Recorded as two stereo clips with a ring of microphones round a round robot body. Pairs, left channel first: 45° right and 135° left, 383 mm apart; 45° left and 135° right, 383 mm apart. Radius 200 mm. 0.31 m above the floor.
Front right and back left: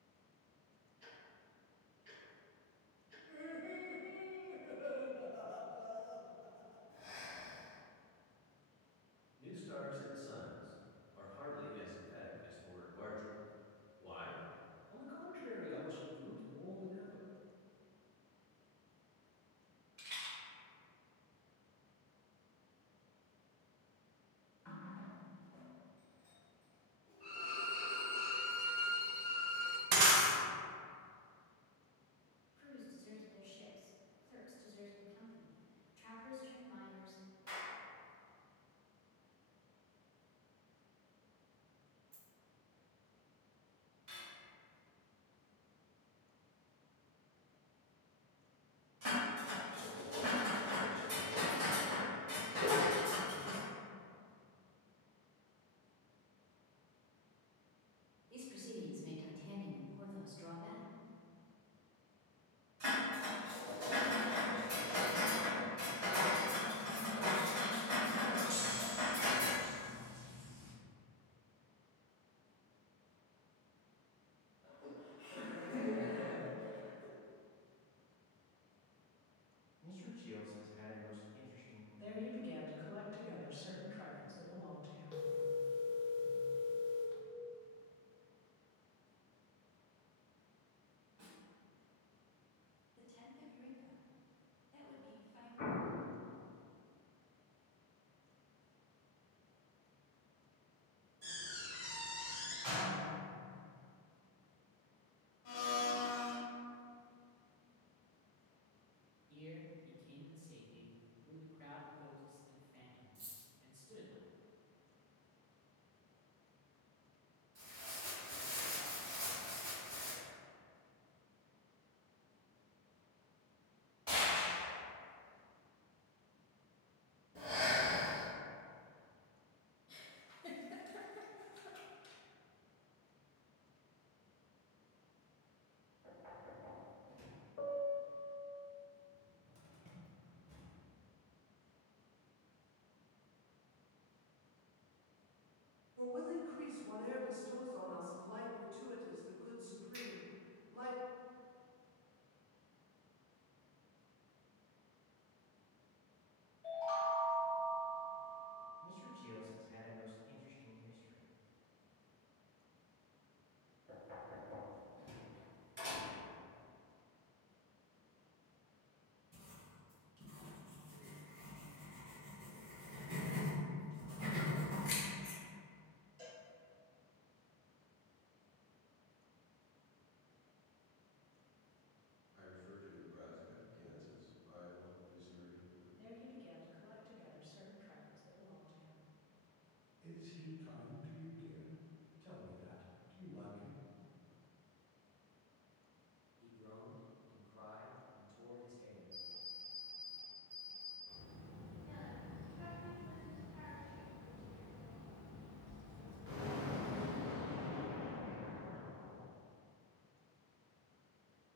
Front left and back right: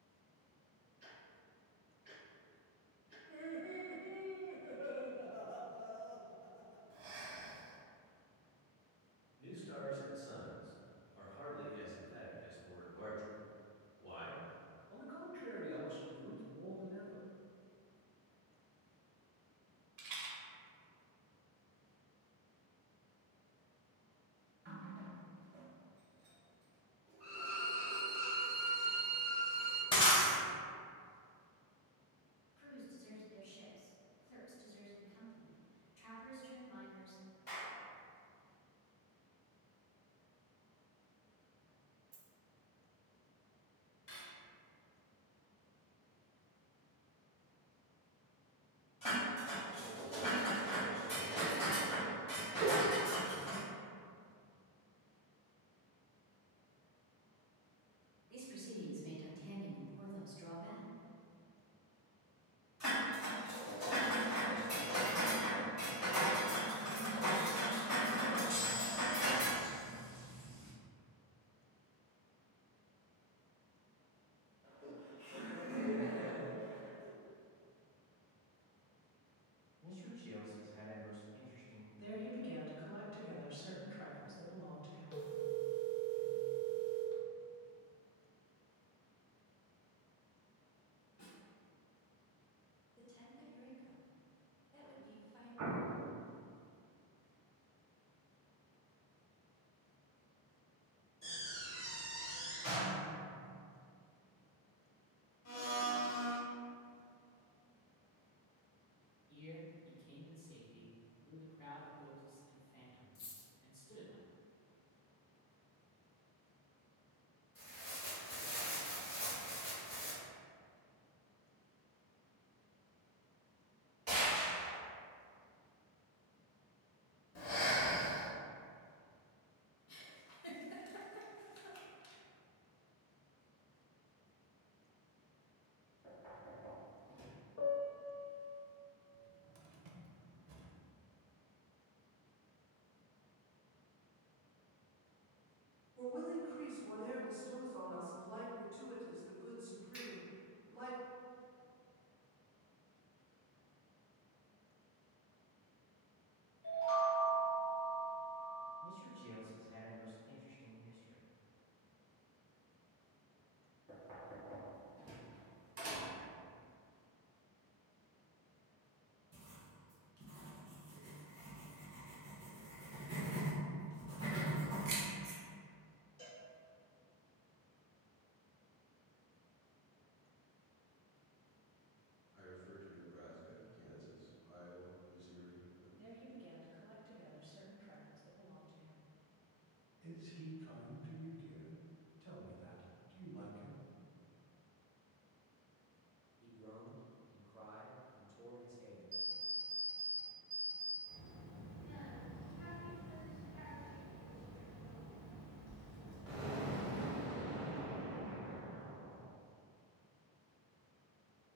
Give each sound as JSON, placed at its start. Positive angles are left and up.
{"t": 1.0, "sound": "ticking", "azimuth_deg": 160, "distance_m": 1.6}
{"t": 3.3, "sound": "laughter", "azimuth_deg": 120, "distance_m": 1.4}
{"t": 6.9, "sound": "breathing", "azimuth_deg": -110, "distance_m": 0.6}
{"t": 9.4, "sound": "a man speaking", "azimuth_deg": 20, "distance_m": 1.2}
{"t": 14.9, "sound": "a man speaking", "azimuth_deg": 130, "distance_m": 1.7}
{"t": 20.0, "sound": "a rattle", "azimuth_deg": -165, "distance_m": 0.7}
{"t": 24.6, "sound": "a running tap", "azimuth_deg": -120, "distance_m": 0.6}
{"t": 27.2, "sound": "a violin", "azimuth_deg": 90, "distance_m": 1.5}
{"t": 29.9, "sound": "breaking glass", "azimuth_deg": 120, "distance_m": 0.5}
{"t": 32.6, "sound": "a woman speaking", "azimuth_deg": 35, "distance_m": 1.3}
{"t": 37.5, "sound": "a clap", "azimuth_deg": 105, "distance_m": 1.4}
{"t": 42.1, "sound": "a dropped coin", "azimuth_deg": 175, "distance_m": 0.9}
{"t": 44.1, "sound": "cutlery clinking", "azimuth_deg": 100, "distance_m": 1.2}
{"t": 49.0, "sound": "dishes clattering", "azimuth_deg": 115, "distance_m": 1.1}
{"t": 52.6, "sound": "a whoosh", "azimuth_deg": 160, "distance_m": 0.8}
{"t": 58.3, "sound": "a woman speaking", "azimuth_deg": -165, "distance_m": 0.9}
{"t": 62.8, "sound": "dishes clattering", "azimuth_deg": 135, "distance_m": 1.9}
{"t": 68.5, "sound": "a chime", "azimuth_deg": 110, "distance_m": 1.2}
{"t": 74.6, "sound": "laughter", "azimuth_deg": -100, "distance_m": 1.3}
{"t": 79.8, "sound": "a man speaking", "azimuth_deg": -30, "distance_m": 1.2}
{"t": 82.0, "sound": "a woman speaking", "azimuth_deg": 55, "distance_m": 1.3}
{"t": 85.1, "sound": "a phone ringing", "azimuth_deg": 40, "distance_m": 0.7}
{"t": 91.2, "sound": "a snare drum", "azimuth_deg": 110, "distance_m": 1.2}
{"t": 93.0, "sound": "a woman speaking", "azimuth_deg": -15, "distance_m": 0.8}
{"t": 95.6, "sound": "an explosion", "azimuth_deg": -105, "distance_m": 0.5}
{"t": 101.2, "sound": "a door slam", "azimuth_deg": 150, "distance_m": 1.9}
{"t": 105.5, "sound": "a blender", "azimuth_deg": -5, "distance_m": 0.6}
{"t": 109.3, "sound": "a man speaking", "azimuth_deg": 85, "distance_m": 1.0}
{"t": 113.2, "sound": "a dropped coin", "azimuth_deg": 85, "distance_m": 0.8}
{"t": 117.5, "sound": "tearing paper", "azimuth_deg": 120, "distance_m": 1.8}
{"t": 124.1, "sound": "a gunshot", "azimuth_deg": -170, "distance_m": 1.5}
{"t": 127.3, "sound": "breathing", "azimuth_deg": 65, "distance_m": 0.9}
{"t": 129.9, "sound": "a giggle", "azimuth_deg": 35, "distance_m": 0.8}
{"t": 136.0, "sound": "knocking", "azimuth_deg": 130, "distance_m": 1.3}
{"t": 137.6, "sound": "a piano", "azimuth_deg": 5, "distance_m": 0.5}
{"t": 139.1, "sound": "a cupboard door", "azimuth_deg": -150, "distance_m": 0.6}
{"t": 146.0, "sound": "a woman speaking", "azimuth_deg": 140, "distance_m": 1.9}
{"t": 149.9, "sound": "a finger snap", "azimuth_deg": 140, "distance_m": 1.1}
{"t": 156.6, "sound": "a chime", "azimuth_deg": 25, "distance_m": 1.4}
{"t": 158.8, "sound": "a man speaking", "azimuth_deg": 5, "distance_m": 1.4}
{"t": 163.9, "sound": "knocking", "azimuth_deg": -175, "distance_m": 1.1}
{"t": 169.3, "sound": "writing", "azimuth_deg": 175, "distance_m": 1.5}
{"t": 174.8, "sound": "keys jangling", "azimuth_deg": -100, "distance_m": 0.9}
{"t": 176.2, "sound": "a cowbell", "azimuth_deg": 130, "distance_m": 1.6}
{"t": 182.3, "sound": "a man speaking", "azimuth_deg": 85, "distance_m": 1.6}
{"t": 186.0, "sound": "a woman speaking", "azimuth_deg": 165, "distance_m": 1.7}
{"t": 190.0, "sound": "a man speaking", "azimuth_deg": 55, "distance_m": 1.5}
{"t": 196.4, "sound": "a man speaking", "azimuth_deg": 145, "distance_m": 1.3}
{"t": 199.1, "sound": "an alarm clock", "azimuth_deg": 155, "distance_m": 1.6}
{"t": 201.1, "sound": "a child speaking", "azimuth_deg": 40, "distance_m": 1.0}
{"t": 206.2, "sound": "an explosion", "azimuth_deg": 140, "distance_m": 1.1}